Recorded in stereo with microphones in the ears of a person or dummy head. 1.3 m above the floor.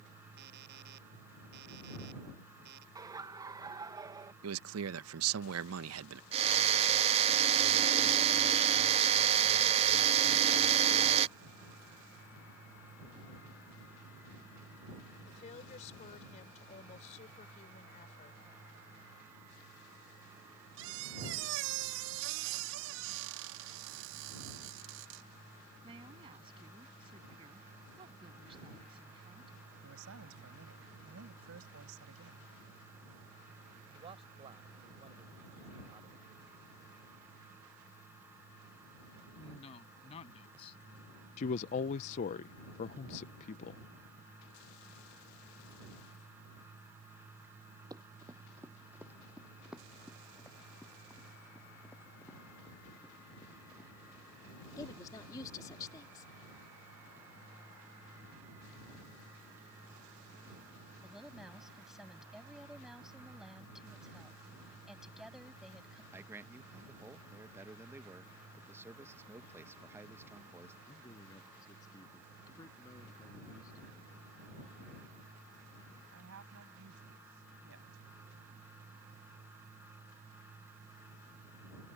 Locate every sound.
0.4 s an alarm clock: 60° right (ahead or behind)
3.0 s laughter: 20° right (ahead or behind)
4.4 s a man speaking: 90° right
6.3 s a drill: 35° right (ahead or behind)
15.3 s a woman speaking: 40° left (ahead or behind)
20.8 s a squeak: 70° right (ahead or behind)
25.8 s a woman speaking: 30° right (ahead or behind)
29.8 s a man speaking: 90° right
33.9 s a man speaking: 30° right (ahead or behind)
39.4 s a man speaking: 30° left (ahead or behind)
41.4 s a man speaking: 40° left (ahead or behind)
47.9 s running footsteps: 25° right (ahead or behind); by 55.8 s 20° left (ahead or behind)
54.8 s a woman speaking: 20° left (ahead or behind)
61.0 s a woman speaking: 5° right (ahead or behind)
66.1 s a man speaking: 15° right (ahead or behind)
70.9 s a man speaking: 20° left (ahead or behind)
76.1 s a woman speaking: 80° right